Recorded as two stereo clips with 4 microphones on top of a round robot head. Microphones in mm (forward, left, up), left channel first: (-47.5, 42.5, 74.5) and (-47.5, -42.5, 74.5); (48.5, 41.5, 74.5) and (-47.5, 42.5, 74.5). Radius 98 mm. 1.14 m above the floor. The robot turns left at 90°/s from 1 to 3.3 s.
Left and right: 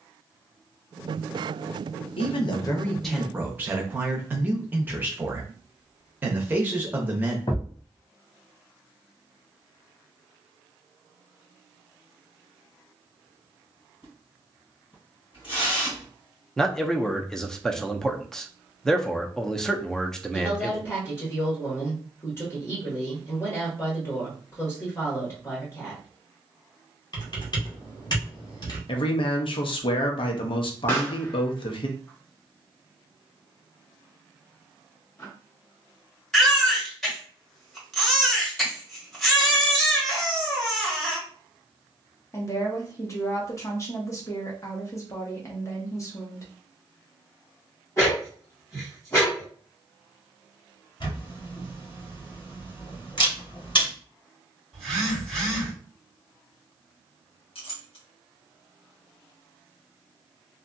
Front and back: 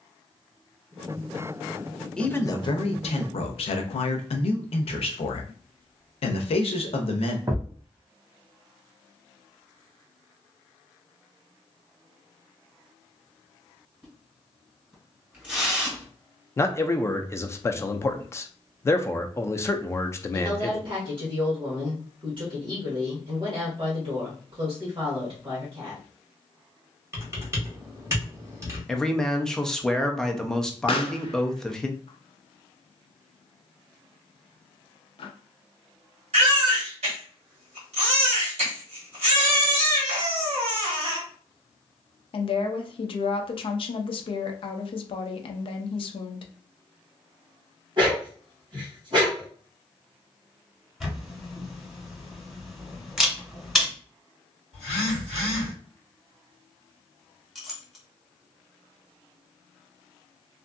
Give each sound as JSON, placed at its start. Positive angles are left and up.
{"t": 2.2, "sound": "a man speaking", "azimuth_deg": 85, "distance_m": 0.6}
{"t": 7.5, "sound": "a thud", "azimuth_deg": 120, "distance_m": 0.6}
{"t": 14.0, "sound": "a splash", "azimuth_deg": 105, "distance_m": 1.8}
{"t": 16.6, "sound": "a man speaking", "azimuth_deg": 15, "distance_m": 0.5}
{"t": 20.3, "sound": "a woman speaking", "azimuth_deg": 150, "distance_m": 1.3}
{"t": 27.1, "sound": "typing on a keyboard", "azimuth_deg": 120, "distance_m": 1.5}
{"t": 28.9, "sound": "a man speaking", "azimuth_deg": 85, "distance_m": 0.7}
{"t": 30.9, "sound": "a pop", "azimuth_deg": 25, "distance_m": 0.5}
{"t": 36.3, "sound": "a baby crying", "azimuth_deg": 175, "distance_m": 1.7}
{"t": 42.3, "sound": "a woman speaking", "azimuth_deg": 30, "distance_m": 0.6}
{"t": 48.0, "sound": "a dog barking", "azimuth_deg": 145, "distance_m": 1.5}
{"t": 51.0, "sound": "a camera shutter", "azimuth_deg": 95, "distance_m": 1.8}
{"t": 54.7, "sound": "a phone buzzing", "azimuth_deg": 170, "distance_m": 1.6}
{"t": 57.5, "sound": "a clink", "azimuth_deg": 90, "distance_m": 1.2}